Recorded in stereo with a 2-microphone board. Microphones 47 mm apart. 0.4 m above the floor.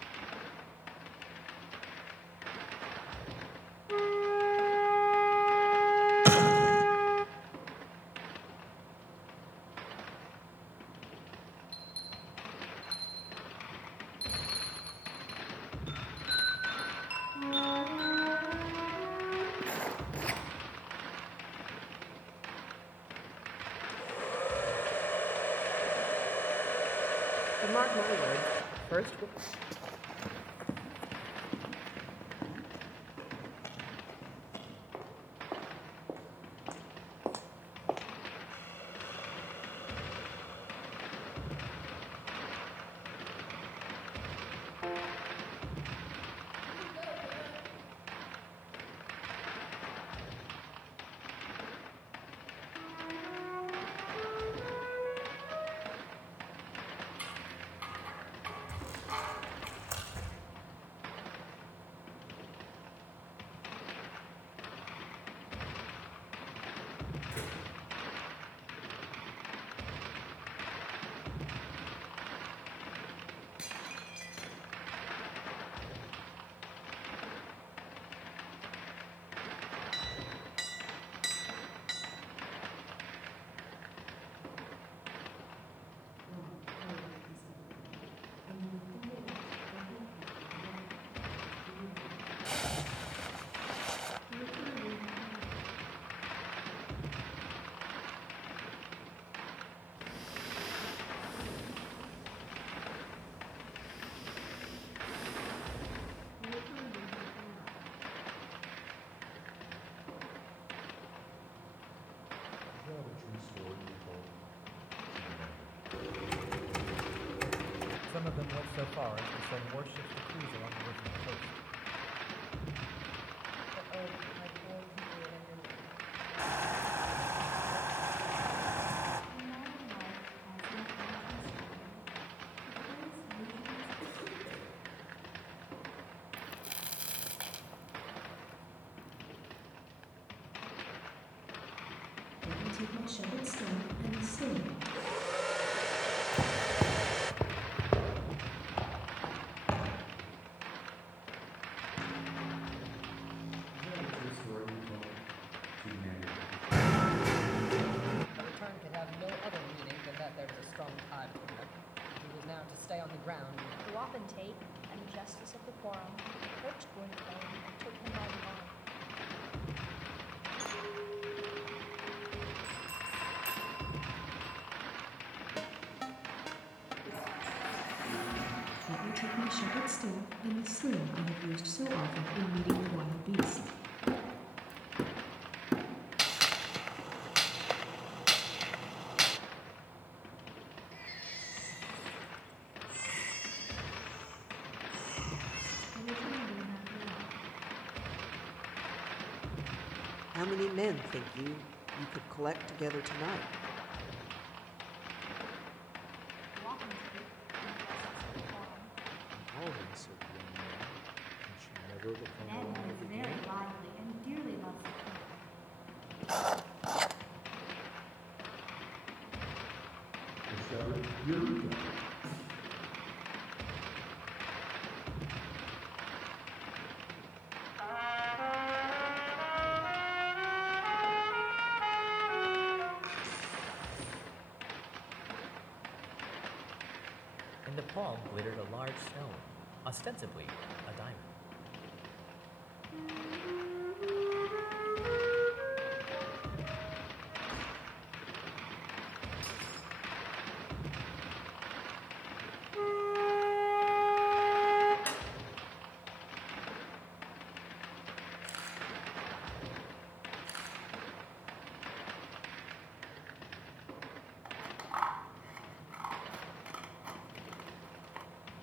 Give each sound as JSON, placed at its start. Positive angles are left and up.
{"t": 3.9, "sound": "a flute", "side_deg": 25, "distance_m": 0.8}
{"t": 6.2, "sound": "an explosion", "side_deg": -65, "distance_m": 0.8}
{"t": 11.7, "sound": "a bell", "side_deg": 30, "distance_m": 5.0}
{"t": 15.9, "sound": "a chime", "side_deg": -40, "distance_m": 8.0}
{"t": 17.4, "sound": "a flute", "side_deg": 20, "distance_m": 9.0}
{"t": 19.6, "sound": "writing", "side_deg": 30, "distance_m": 1.9}
{"t": 23.9, "sound": "a hair dryer", "side_deg": 50, "distance_m": 2.0}
{"t": 27.6, "sound": "a woman speaking", "side_deg": 45, "distance_m": 1.1}
{"t": 29.4, "sound": "running footsteps", "side_deg": -30, "distance_m": 1.3}
{"t": 34.9, "sound": "footsteps", "side_deg": -70, "distance_m": 4.0}
{"t": 38.5, "sound": "a hiss", "side_deg": 60, "distance_m": 2.0}
{"t": 44.8, "sound": "a piano", "side_deg": -45, "distance_m": 0.9}
{"t": 46.7, "sound": "a child speaking", "side_deg": 5, "distance_m": 9.0}
{"t": 52.8, "sound": "a flute", "side_deg": -25, "distance_m": 4.5}
{"t": 57.2, "sound": "scissors", "side_deg": -35, "distance_m": 4.5}
{"t": 58.7, "sound": "sawing", "side_deg": -85, "distance_m": 5.0}
{"t": 67.3, "sound": "a door slam", "side_deg": 65, "distance_m": 4.5}
{"t": 73.6, "sound": "dishes clattering", "side_deg": -20, "distance_m": 4.0}
{"t": 79.9, "sound": "a clink", "side_deg": -10, "distance_m": 0.8}
{"t": 86.3, "sound": "a woman speaking", "side_deg": -70, "distance_m": 8.0}
{"t": 92.5, "sound": "a zipper", "side_deg": 15, "distance_m": 0.5}
{"t": 94.3, "sound": "a woman speaking", "side_deg": -35, "distance_m": 4.0}
{"t": 100.0, "sound": "breathing", "side_deg": -5, "distance_m": 9.5}
{"t": 106.4, "sound": "a woman speaking", "side_deg": 60, "distance_m": 3.5}
{"t": 112.7, "sound": "a man speaking", "side_deg": 15, "distance_m": 2.0}
{"t": 115.9, "sound": "typing on a keyboard", "side_deg": 20, "distance_m": 0.9}
{"t": 118.1, "sound": "a man speaking", "side_deg": -50, "distance_m": 1.7}
{"t": 123.8, "sound": "a woman speaking", "side_deg": -60, "distance_m": 1.9}
{"t": 126.4, "sound": "crushing", "side_deg": -65, "distance_m": 1.8}
{"t": 129.3, "sound": "a woman speaking", "side_deg": 45, "distance_m": 3.5}
{"t": 134.0, "sound": "a cough", "side_deg": 75, "distance_m": 7.5}
{"t": 136.4, "sound": "a crack", "side_deg": -30, "distance_m": 1.2}
{"t": 142.4, "sound": "a woman speaking", "side_deg": -10, "distance_m": 8.0}
{"t": 144.8, "sound": "a hair dryer", "side_deg": 5, "distance_m": 0.9}
{"t": 146.3, "sound": "footsteps", "side_deg": 65, "distance_m": 2.5}
{"t": 152.0, "sound": "a microwave", "side_deg": 30, "distance_m": 3.5}
{"t": 153.7, "sound": "a man speaking", "side_deg": 35, "distance_m": 6.0}
{"t": 156.7, "sound": "knocking", "side_deg": -5, "distance_m": 0.6}
{"t": 158.4, "sound": "a man speaking", "side_deg": -30, "distance_m": 1.7}
{"t": 163.8, "sound": "a woman speaking", "side_deg": -25, "distance_m": 1.6}
{"t": 170.6, "sound": "a clink", "side_deg": 20, "distance_m": 1.0}
{"t": 172.6, "sound": "a doorbell", "side_deg": -75, "distance_m": 9.0}
{"t": 175.6, "sound": "a ringtone", "side_deg": -5, "distance_m": 1.2}
{"t": 177.1, "sound": "a toilet flushing", "side_deg": 55, "distance_m": 7.5}
{"t": 178.9, "sound": "a woman speaking", "side_deg": -20, "distance_m": 3.5}
{"t": 182.7, "sound": "hammering", "side_deg": -10, "distance_m": 2.5}
{"t": 186.2, "sound": "a gunshot", "side_deg": -10, "distance_m": 0.5}
{"t": 190.9, "sound": "a baby crying", "side_deg": 40, "distance_m": 3.5}
{"t": 195.9, "sound": "a woman speaking", "side_deg": -65, "distance_m": 2.5}
{"t": 200.3, "sound": "a woman speaking", "side_deg": -15, "distance_m": 0.9}
{"t": 206.5, "sound": "a woman speaking", "side_deg": 40, "distance_m": 3.0}
{"t": 209.3, "sound": "a man speaking", "side_deg": 0, "distance_m": 0.8}
{"t": 212.4, "sound": "a woman speaking", "side_deg": -35, "distance_m": 4.0}
{"t": 216.2, "sound": "writing", "side_deg": -15, "distance_m": 0.6}
{"t": 220.5, "sound": "a man speaking", "side_deg": -75, "distance_m": 6.0}
{"t": 222.2, "sound": "a snare drum", "side_deg": -75, "distance_m": 9.5}
{"t": 227.8, "sound": "a trumpet", "side_deg": -15, "distance_m": 3.0}
{"t": 233.0, "sound": "a dropped coin", "side_deg": -85, "distance_m": 9.0}
{"t": 237.7, "sound": "a man speaking", "side_deg": -55, "distance_m": 1.3}
{"t": 242.9, "sound": "a flute", "side_deg": -70, "distance_m": 2.0}
{"t": 247.5, "sound": "keys jangling", "side_deg": 35, "distance_m": 2.5}
{"t": 252.8, "sound": "a flute", "side_deg": 0, "distance_m": 1.5}
{"t": 255.1, "sound": "a clap", "side_deg": 50, "distance_m": 2.5}
{"t": 258.4, "sound": "a camera shutter", "side_deg": -70, "distance_m": 5.5}
{"t": 264.4, "sound": "scissors", "side_deg": -30, "distance_m": 0.5}